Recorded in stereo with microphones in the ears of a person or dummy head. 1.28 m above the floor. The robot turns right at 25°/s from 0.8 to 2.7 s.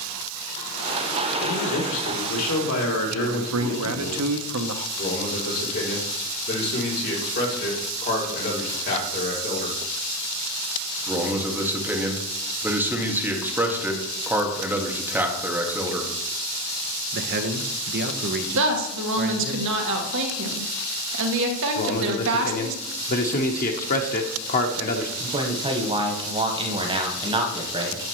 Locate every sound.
1.4 s a man speaking: 55° left, 3 m; by 4.2 s 90° left, 3 m
3.2 s a man speaking: 75° right (ahead or behind), 0.9 m
5.0 s a man speaking: 55° left (ahead or behind), 3.5 m
11.1 s a man speaking: 10° right (ahead or behind), 1.5 m
17.1 s a man speaking: 55° right (ahead or behind), 1.0 m
18.6 s a woman speaking: 65° right (ahead or behind), 1.5 m
21.8 s a man speaking: 50° left (ahead or behind), 0.8 m
25.2 s a man speaking: 25° right (ahead or behind), 1.0 m